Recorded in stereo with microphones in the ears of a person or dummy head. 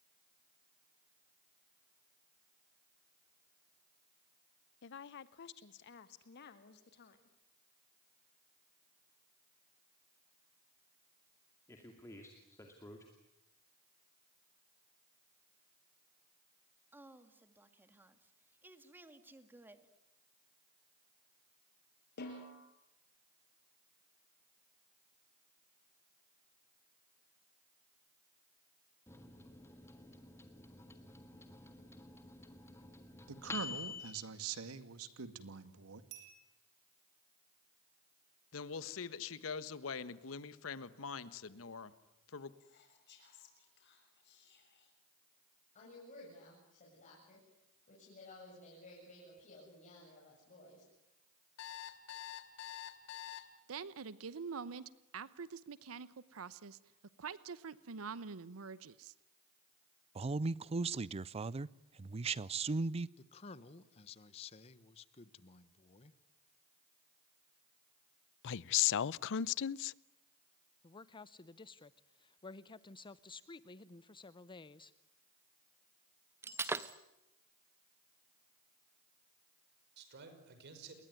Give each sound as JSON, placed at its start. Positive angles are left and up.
{"t": 4.8, "sound": "a woman speaking", "side_deg": 65, "distance_m": 0.8}
{"t": 11.7, "sound": "a man speaking", "side_deg": 20, "distance_m": 2.5}
{"t": 16.9, "sound": "a woman speaking", "side_deg": -15, "distance_m": 2.5}
{"t": 22.2, "sound": "a snare drum", "side_deg": 55, "distance_m": 5.0}
{"t": 29.1, "sound": "a microwave", "side_deg": 15, "distance_m": 1.7}
{"t": 33.3, "sound": "a man speaking", "side_deg": -75, "distance_m": 2.0}
{"t": 36.1, "sound": "a bell", "side_deg": -55, "distance_m": 4.5}
{"t": 38.5, "sound": "a woman speaking", "side_deg": 75, "distance_m": 1.6}
{"t": 42.6, "sound": "whispering", "side_deg": 60, "distance_m": 6.0}
{"t": 45.8, "sound": "a woman speaking", "side_deg": 45, "distance_m": 8.0}
{"t": 51.6, "sound": "an alarm clock", "side_deg": 60, "distance_m": 2.0}
{"t": 53.7, "sound": "a woman speaking", "side_deg": -80, "distance_m": 1.0}
{"t": 60.1, "sound": "a man speaking", "side_deg": -25, "distance_m": 0.6}
{"t": 63.2, "sound": "a man speaking", "side_deg": 35, "distance_m": 1.4}
{"t": 68.4, "sound": "a woman speaking", "side_deg": 70, "distance_m": 0.6}
{"t": 70.8, "sound": "a woman speaking", "side_deg": 30, "distance_m": 0.9}
{"t": 76.4, "sound": "breaking glass", "side_deg": -10, "distance_m": 0.6}
{"t": 80.0, "sound": "a man speaking", "side_deg": -60, "distance_m": 5.5}